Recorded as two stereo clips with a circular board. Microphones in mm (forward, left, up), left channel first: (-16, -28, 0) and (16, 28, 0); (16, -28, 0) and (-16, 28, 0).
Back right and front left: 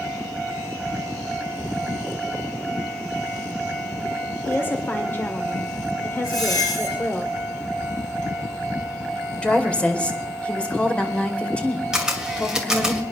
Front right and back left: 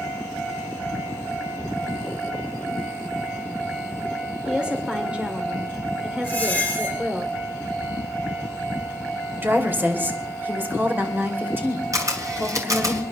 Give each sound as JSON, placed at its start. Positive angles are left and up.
{"t": 4.5, "sound": "a woman speaking", "azimuth_deg": -170, "distance_m": 1.9}
{"t": 6.2, "sound": "a squeak", "azimuth_deg": -125, "distance_m": 3.5}
{"t": 9.4, "sound": "a woman speaking", "azimuth_deg": 175, "distance_m": 2.5}
{"t": 11.9, "sound": "a camera shutter", "azimuth_deg": 140, "distance_m": 2.0}